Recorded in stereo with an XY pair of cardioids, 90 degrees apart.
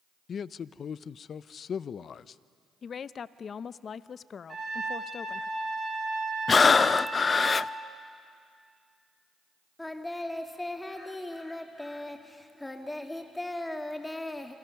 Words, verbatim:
He had supposed himself civilized. He raised up the almost lifeless girl and forced open her.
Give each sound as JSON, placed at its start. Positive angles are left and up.
{"t": 0.3, "sound": "a man speaking", "azimuth_deg": 60, "distance_m": 0.6}
{"t": 2.8, "sound": "a woman speaking", "azimuth_deg": 50, "distance_m": 0.6}
{"t": 4.5, "sound": "a trumpet", "azimuth_deg": -45, "distance_m": 9.5}
{"t": 6.5, "sound": "breathing", "azimuth_deg": 40, "distance_m": 0.5}
{"t": 9.8, "sound": "singing", "azimuth_deg": 15, "distance_m": 2.0}